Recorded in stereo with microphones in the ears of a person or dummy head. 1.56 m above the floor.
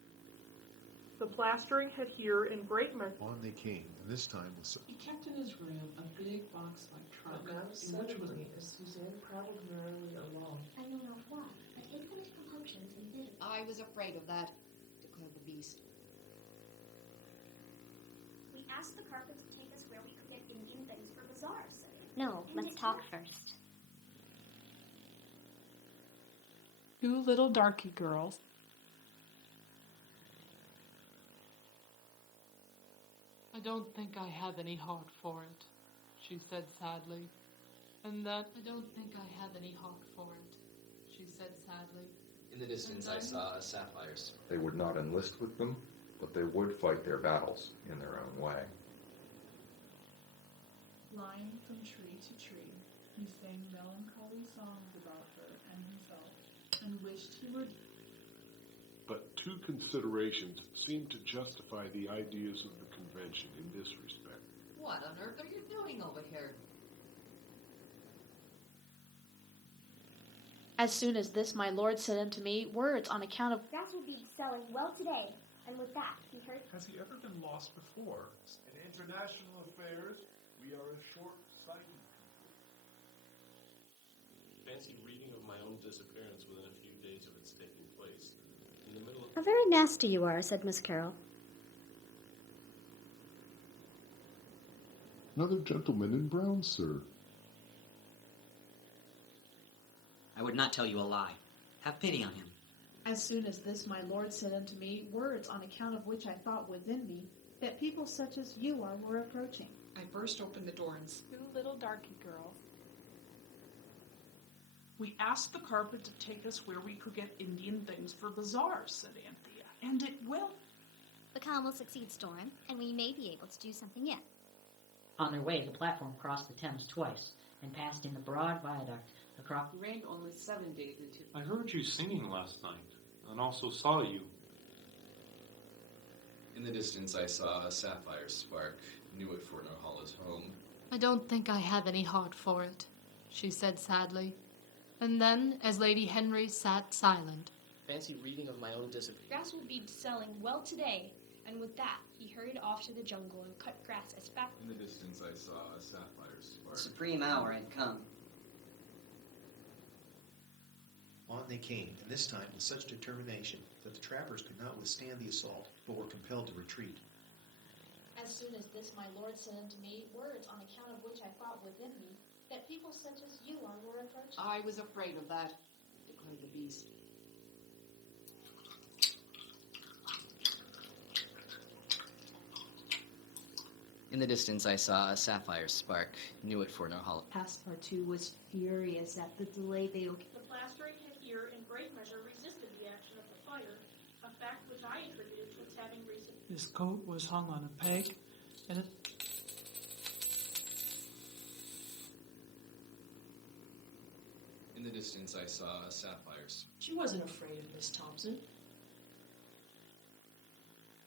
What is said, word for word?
The plastering had here in great measure. On they came, and this time was. He kept in his room a big box-like trunk, in which was. Is Suzanne probably alone? I don't know what, but infinite compunctions and bitter. I was afraid of that, declared the beast. We asked the carpet to take us where we could get Indian things for bazaars. No, and let's talk first. Two little darky girls. I don't think I have any heart for it, she said sadly. And that I don't think I have any heart for it, she said sadly. In the distance I saw a sapphires. They would not enlist with them, but they would fight their battles in their own way. Flying from tree to tree, he sang melancholy songs about her and himself, and wished he were. But two considerations seem to justify the ideas of the convention in this respect. What on earth are you doing over here? As soon as this my lord said unto me words on account of that will be selling well today, and with that he heard. Has he ever been lost before? In international affairs, we are a short-sighted people. Fancy reading of my own disappearance within a few days of its taking place. In the middle of How very nasty you are, said Miss Carroll. Another gentleman in brown, sir. I would not tell you a lie. Have pity on him. As soon as this my lord said unto me words on account of which I thought within me that people such as you are were approaching. I burst open the door and two little darky girls. We asked the carpet to take us where we could get Indian things for bazaars, said Anthea, and it will. The calm will succeed storm, and we may be able to do something yet. On their way, the platform crossed the Thames twice and passed in the broad viaduct across. It rained only seven days into. I heard you singing last night, and also saw you. In the distance, I saw a sapphire spark. Knew it for Norhala's home. I don't think I have any heart for it, she said sadly. And then, as Lady Henry sat silent. Fancy reading of my own disappearance. Grass will be selling well today, and with that, he hurried off to the jungle and cut grass as fast. In the distance, I saw a sapphire spark. The supreme hour had come. On they came, and this time with such determination that the trappers could not withstand the assault, but were compelled to retreat. As soon as this my lord said unto me words on account of which I thought within me that people such as you are were approaching. I was afraid of that, declared the beast. In the distance I saw a sapphire spark. Knew it for Norhala. Passepartout was furious at the delay they occasioned. The plastering had here in great measure resisted the action of the fire, a fact which I attributed to its having recent. His coat was hung on a peg, and it... In the distance I saw sapphires. She wasn't afraid of Miss Thompson.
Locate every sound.
1.2 s a woman speaking: 15° right (ahead or behind), 0.8 m
3.2 s a man speaking: 85° right, 0.5 m
4.9 s a woman speaking: 75° right (ahead or behind), 2.5 m
7.3 s a woman speaking: 45° right (ahead or behind), 3.5 m
10.8 s a woman speaking: 50° right (ahead or behind), 3.5 m
13.4 s a woman speaking: 50° left (ahead or behind), 1.0 m
18.5 s a woman speaking: 15° right (ahead or behind), 1.9 m
22.2 s a woman speaking: 5° left (ahead or behind), 0.8 m
27.0 s a woman speaking: 50° left (ahead or behind), 0.6 m
33.5 s a woman speaking: 10° left (ahead or behind), 0.9 m
38.5 s a woman speaking: 70° left (ahead or behind), 1.9 m
42.5 s a man speaking: 25° right (ahead or behind), 3 m
44.5 s a man speaking: 50° left (ahead or behind), 0.6 m
51.1 s a woman speaking: 90° right, 3 m
56.7 s a clink: 40° right (ahead or behind), 0.6 m
59.1 s a man speaking: 10° right (ahead or behind), 1.0 m
64.8 s a woman speaking: 40° left (ahead or behind), 2 m
70.8 s a woman speaking: centre (ahead or behind), 0.6 m
73.7 s a woman speaking: 15° left (ahead or behind), 1.1 m
76.7 s a man speaking: 80° left, 1.6 m
78.7 s a man speaking: 15° right (ahead or behind), 2.5 m
84.7 s a man speaking: 85° left, 2 m
89.4 s a woman speaking: 20° left (ahead or behind), 0.5 m
95.4 s a man speaking: 35° left (ahead or behind), 0.6 m
100.4 s a man speaking: 70° left (ahead or behind), 0.8 m
103.0 s a woman speaking: 50° left (ahead or behind), 1.0 m
110.0 s a woman speaking: 65° right (ahead or behind), 1.6 m
111.3 s a woman speaking: 50° left (ahead or behind), 0.6 m
115.0 s a woman speaking: 75° left (ahead or behind), 1.5 m
121.3 s a woman speaking: 85° left, 0.5 m
125.2 s a man speaking: 5° right (ahead or behind), 1.4 m
129.7 s a woman speaking: 50° right (ahead or behind), 0.8 m
131.3 s a man speaking: 30° right (ahead or behind), 0.8 m
136.5 s a man speaking: 70° right (ahead or behind), 1.7 m
140.9 s a woman speaking: 80° left, 0.5 m
147.9 s a man speaking: 20° right (ahead or behind), 1.2 m
149.3 s a woman speaking: 50° right (ahead or behind), 1.1 m
154.6 s a man speaking: 75° left (ahead or behind), 1.2 m
156.7 s a man speaking: 65° right (ahead or behind), 1.8 m
161.3 s a man speaking: 50° right (ahead or behind), 1.8 m
168.2 s a woman speaking: 35° left (ahead or behind), 2.5 m
174.4 s a woman speaking: 80° left, 1.8 m
178.3 s chewing: 45° left (ahead or behind), 1.7 m
184.1 s a man speaking: 70° left (ahead or behind), 0.5 m
187.3 s a woman speaking: 50° left (ahead or behind), 0.7 m
190.3 s a woman speaking: 65° right (ahead or behind), 3 m
196.5 s a woman speaking: 40° right (ahead or behind), 0.6 m
197.8 s a dropped coin: 5° left (ahead or behind), 1.1 m
204.7 s a man speaking: 55° right (ahead or behind), 1.6 m
206.8 s a woman speaking: 50° right (ahead or behind), 2.5 m